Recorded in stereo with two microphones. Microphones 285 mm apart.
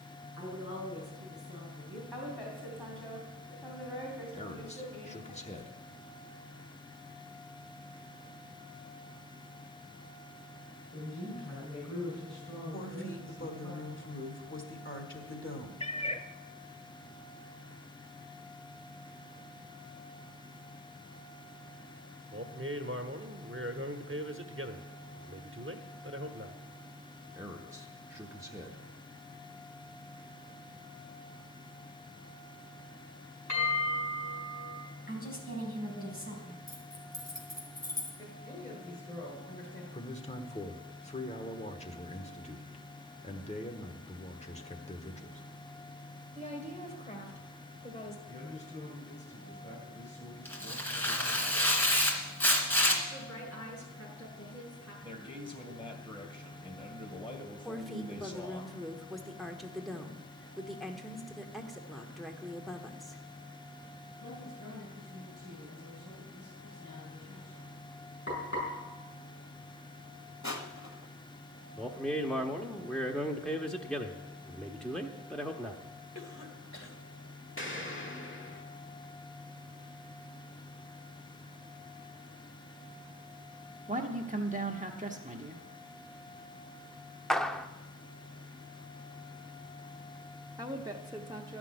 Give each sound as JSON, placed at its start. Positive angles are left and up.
{"t": 0.4, "sound": "a woman speaking", "side_deg": 50, "distance_m": 5.5}
{"t": 2.1, "sound": "a woman speaking", "side_deg": 0, "distance_m": 2.5}
{"t": 4.3, "sound": "a man speaking", "side_deg": 25, "distance_m": 1.0}
{"t": 10.9, "sound": "a woman speaking", "side_deg": 15, "distance_m": 5.0}
{"t": 12.7, "sound": "a woman speaking", "side_deg": 40, "distance_m": 1.7}
{"t": 15.8, "sound": "a cat meowing", "side_deg": 20, "distance_m": 0.7}
{"t": 22.3, "sound": "a man speaking", "side_deg": -45, "distance_m": 1.0}
{"t": 27.3, "sound": "a man speaking", "side_deg": -10, "distance_m": 0.9}
{"t": 33.5, "sound": "a bell", "side_deg": 70, "distance_m": 4.5}
{"t": 35.1, "sound": "a woman speaking", "side_deg": 30, "distance_m": 3.5}
{"t": 36.7, "sound": "keys jangling", "side_deg": 65, "distance_m": 3.0}
{"t": 38.2, "sound": "a man speaking", "side_deg": 25, "distance_m": 6.5}
{"t": 39.9, "sound": "a man speaking", "side_deg": 20, "distance_m": 1.2}
{"t": 46.4, "sound": "a woman speaking", "side_deg": 25, "distance_m": 2.0}
{"t": 48.3, "sound": "a man speaking", "side_deg": 25, "distance_m": 7.0}
{"t": 50.5, "sound": "tearing paper", "side_deg": 5, "distance_m": 2.0}
{"t": 53.1, "sound": "a woman speaking", "side_deg": 60, "distance_m": 6.0}
{"t": 55.0, "sound": "a man speaking", "side_deg": 15, "distance_m": 2.5}
{"t": 57.6, "sound": "a woman speaking", "side_deg": 0, "distance_m": 1.2}
{"t": 64.2, "sound": "a woman speaking", "side_deg": 50, "distance_m": 5.5}
{"t": 68.3, "sound": "frying", "side_deg": 40, "distance_m": 6.0}
{"t": 70.4, "sound": "crushing", "side_deg": 65, "distance_m": 1.1}
{"t": 71.8, "sound": "a man speaking", "side_deg": 5, "distance_m": 0.8}
{"t": 76.2, "sound": "a cough", "side_deg": 60, "distance_m": 2.5}
{"t": 77.6, "sound": "an explosion", "side_deg": 40, "distance_m": 1.5}
{"t": 83.9, "sound": "a man speaking", "side_deg": -25, "distance_m": 1.1}
{"t": 87.3, "sound": "a clap", "side_deg": 0, "distance_m": 0.5}
{"t": 90.6, "sound": "a woman speaking", "side_deg": -15, "distance_m": 0.8}